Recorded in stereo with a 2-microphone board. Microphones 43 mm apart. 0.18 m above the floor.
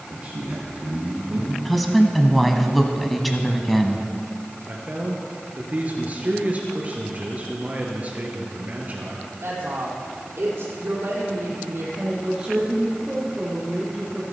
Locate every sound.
0.1 s a man speaking: 30° right (ahead or behind), 6 m
1.6 s a woman speaking: centre (ahead or behind), 1.2 m
4.7 s a man speaking: 30° right (ahead or behind), 3 m
9.4 s a woman speaking: 70° right (ahead or behind), 6 m
12.0 s a woman speaking: 25° right (ahead or behind), 3.5 m